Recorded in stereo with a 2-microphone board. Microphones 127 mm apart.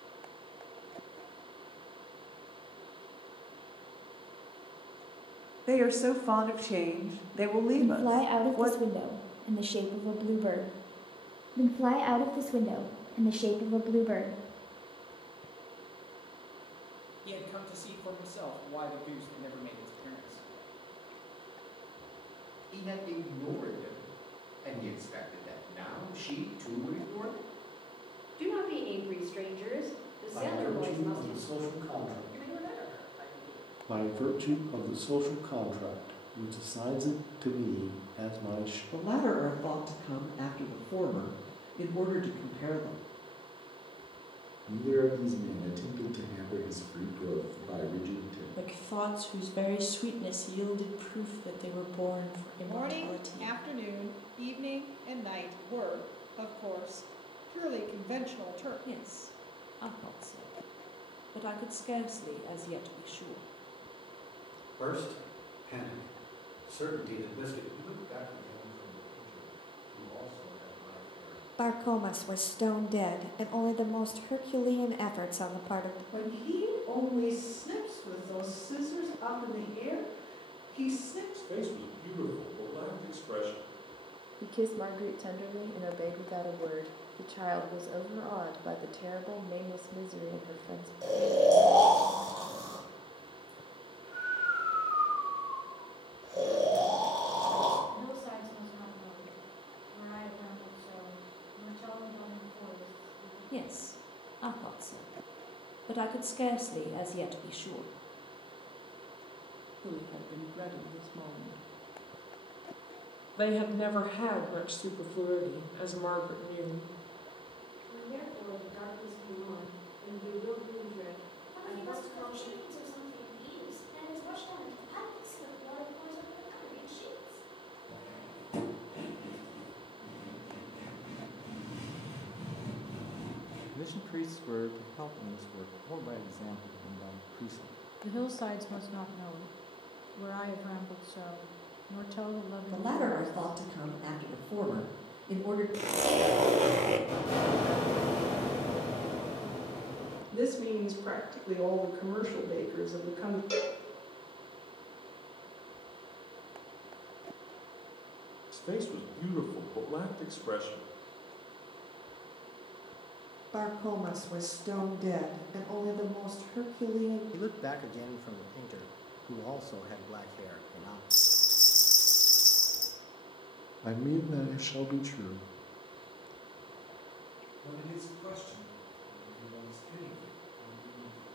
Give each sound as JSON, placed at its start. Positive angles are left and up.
{"t": 5.7, "sound": "a woman speaking", "side_deg": -20, "distance_m": 0.8}
{"t": 7.8, "sound": "a woman speaking", "side_deg": -50, "distance_m": 0.7}
{"t": 11.6, "sound": "a woman speaking", "side_deg": -10, "distance_m": 0.6}
{"t": 17.2, "sound": "a man speaking", "side_deg": 50, "distance_m": 1.2}
{"t": 22.7, "sound": "a man speaking", "side_deg": -20, "distance_m": 3.0}
{"t": 28.4, "sound": "a woman speaking", "side_deg": -10, "distance_m": 2.5}
{"t": 30.3, "sound": "a man speaking", "side_deg": -20, "distance_m": 4.0}
{"t": 32.3, "sound": "a man speaking", "side_deg": -20, "distance_m": 1.9}
{"t": 33.9, "sound": "a man speaking", "side_deg": -40, "distance_m": 1.1}
{"t": 38.9, "sound": "a man speaking", "side_deg": 50, "distance_m": 0.9}
{"t": 44.7, "sound": "a man speaking", "side_deg": -25, "distance_m": 1.9}
{"t": 48.6, "sound": "a woman speaking", "side_deg": 45, "distance_m": 1.0}
{"t": 52.7, "sound": "a woman speaking", "side_deg": -60, "distance_m": 0.8}
{"t": 58.9, "sound": "a woman speaking", "side_deg": 50, "distance_m": 0.7}
{"t": 64.8, "sound": "a man speaking", "side_deg": 65, "distance_m": 2.5}
{"t": 67.8, "sound": "a man speaking", "side_deg": -20, "distance_m": 4.0}
{"t": 71.6, "sound": "a woman speaking", "side_deg": 45, "distance_m": 0.6}
{"t": 76.1, "sound": "a woman speaking", "side_deg": 75, "distance_m": 3.0}
{"t": 81.3, "sound": "a man speaking", "side_deg": -55, "distance_m": 3.0}
{"t": 84.4, "sound": "a woman speaking", "side_deg": -35, "distance_m": 0.7}
{"t": 91.0, "sound": "snoring", "side_deg": -30, "distance_m": 1.9}
{"t": 97.9, "sound": "a woman speaking", "side_deg": 10, "distance_m": 3.0}
{"t": 103.5, "sound": "a woman speaking", "side_deg": 45, "distance_m": 0.8}
{"t": 109.8, "sound": "a woman speaking", "side_deg": -40, "distance_m": 0.8}
{"t": 113.4, "sound": "a woman speaking", "side_deg": 40, "distance_m": 0.9}
{"t": 117.9, "sound": "a woman speaking", "side_deg": 25, "distance_m": 3.0}
{"t": 121.5, "sound": "a woman speaking", "side_deg": 80, "distance_m": 4.0}
{"t": 127.9, "sound": "cutlery clinking", "side_deg": 65, "distance_m": 3.5}
{"t": 133.7, "sound": "a man speaking", "side_deg": 25, "distance_m": 0.6}
{"t": 138.0, "sound": "a woman speaking", "side_deg": 30, "distance_m": 0.6}
{"t": 142.7, "sound": "a man speaking", "side_deg": -40, "distance_m": 1.3}
{"t": 145.7, "sound": "a zipper", "side_deg": -60, "distance_m": 0.7}
{"t": 147.1, "sound": "an explosion", "side_deg": 60, "distance_m": 1.8}
{"t": 150.3, "sound": "a woman speaking", "side_deg": -35, "distance_m": 2.0}
{"t": 153.5, "sound": "a cowbell", "side_deg": 50, "distance_m": 2.5}
{"t": 158.5, "sound": "a man speaking", "side_deg": 30, "distance_m": 1.1}
{"t": 163.5, "sound": "a woman speaking", "side_deg": -30, "distance_m": 0.8}
{"t": 167.3, "sound": "a man speaking", "side_deg": 25, "distance_m": 0.6}
{"t": 171.1, "sound": "a bell", "side_deg": 35, "distance_m": 0.9}
{"t": 173.8, "sound": "a man speaking", "side_deg": 25, "distance_m": 0.6}
{"t": 177.6, "sound": "a man speaking", "side_deg": 55, "distance_m": 2.0}